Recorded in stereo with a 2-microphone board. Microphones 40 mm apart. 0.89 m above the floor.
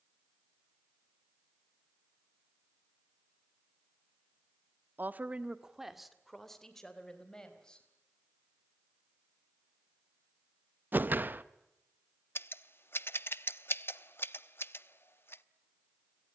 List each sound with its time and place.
5.0 s a woman speaking: 55° right (ahead or behind), 1.3 m; by 7.9 s 20° left (ahead or behind), 4.5 m
10.9 s a whoosh: 55° right (ahead or behind), 0.7 m
12.3 s scissors: 70° left (ahead or behind), 0.7 m